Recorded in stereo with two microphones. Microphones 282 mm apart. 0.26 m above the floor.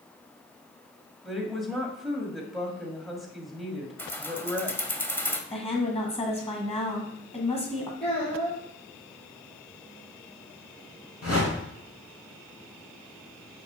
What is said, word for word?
But it was not food that Buck and the Huskies needed, but rest. The hand would not satisfy now. It must be... No.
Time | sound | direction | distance
1.2 | a woman speaking | centre (ahead or behind) | 1.5 m
4.0 | keys jangling | 10° left (ahead or behind) | 0.8 m
5.5 | a woman speaking | 20° left (ahead or behind) | 1.9 m
8.0 | a child speaking | 5° left (ahead or behind) | 3 m
11.2 | a whoosh | 60° left (ahead or behind) | 2 m